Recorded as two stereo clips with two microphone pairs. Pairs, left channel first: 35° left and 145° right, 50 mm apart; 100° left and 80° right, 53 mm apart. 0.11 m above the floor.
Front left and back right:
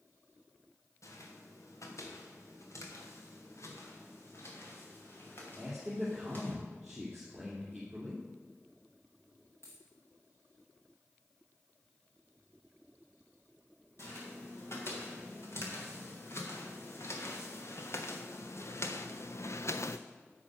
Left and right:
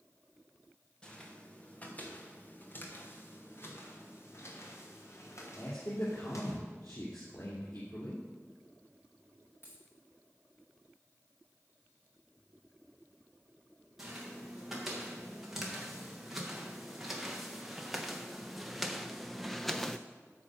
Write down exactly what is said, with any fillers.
Ask him to come, she exclaimed eagerly.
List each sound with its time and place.
1.0 s footsteps: 30° left, 2.5 m; by 6.6 s 80° left, 4 m
5.6 s a man speaking: 125° left, 2.5 m
9.6 s a dropped coin: 60° left, 3 m
14.0 s footsteps: 5° left, 4 m; by 20.0 s 20° left, 0.6 m